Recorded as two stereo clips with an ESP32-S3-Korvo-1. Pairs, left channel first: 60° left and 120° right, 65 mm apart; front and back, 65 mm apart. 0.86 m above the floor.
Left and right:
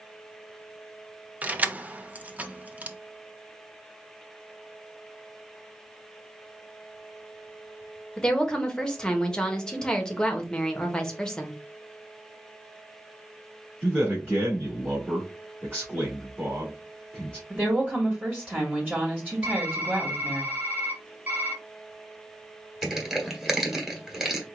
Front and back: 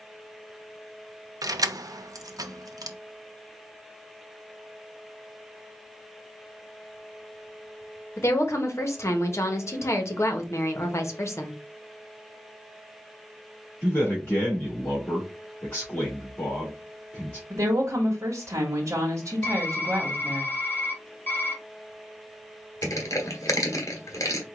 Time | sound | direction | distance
1.4 | keys jangling | 175° left | 0.5 m
8.2 | a woman speaking | 15° right | 1.0 m
13.8 | a man speaking | 65° right | 2 m
17.5 | a woman speaking | 175° left | 1.4 m
19.4 | typing on a keyboard | 55° right | 3 m
22.8 | crushing | 35° right | 1.3 m